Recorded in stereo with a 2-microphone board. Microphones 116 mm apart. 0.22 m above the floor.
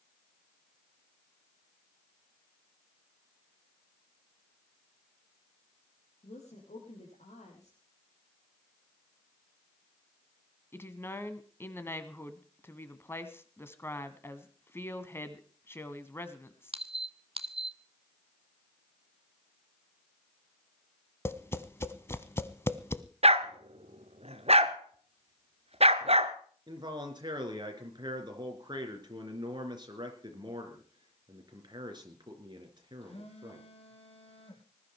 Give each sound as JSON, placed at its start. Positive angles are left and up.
{"t": 6.2, "sound": "a woman speaking", "side_deg": 75, "distance_m": 6.5}
{"t": 10.7, "sound": "a woman speaking", "side_deg": 20, "distance_m": 1.5}
{"t": 16.7, "sound": "a squeak", "side_deg": -55, "distance_m": 0.9}
{"t": 21.2, "sound": "tapping", "side_deg": 20, "distance_m": 0.9}
{"t": 23.2, "sound": "a dog barking", "side_deg": -65, "distance_m": 1.1}
{"t": 26.7, "sound": "a man speaking", "side_deg": -40, "distance_m": 4.0}
{"t": 33.0, "sound": "a phone buzzing", "side_deg": 60, "distance_m": 2.5}